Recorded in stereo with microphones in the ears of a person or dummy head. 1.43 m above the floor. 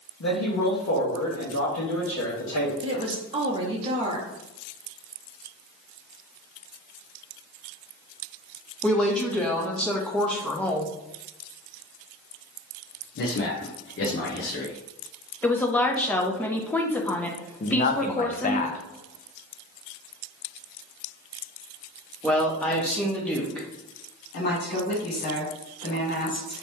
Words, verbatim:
Then he rolled forward and dropped into a chair at the table. But it was already dark. We laid you down and set a course for home. This map is my history. It was a large shell with many points upon it. These Nothing were courses. Like that. Well, I have seen the Duke. Am I to go with you, sir? The man asked.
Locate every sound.
0.2 s a man speaking: 60° left (ahead or behind), 1.1 m
2.8 s a woman speaking: 30° right (ahead or behind), 0.9 m
8.8 s a woman speaking: 5° left (ahead or behind), 0.7 m
13.2 s a man speaking: 50° left (ahead or behind), 0.6 m
15.4 s a woman speaking: 5° left (ahead or behind), 0.6 m
17.6 s a man speaking: 40° left (ahead or behind), 0.5 m
22.2 s a man speaking: 5° left (ahead or behind), 0.9 m
24.3 s a woman speaking: 60° left (ahead or behind), 1.9 m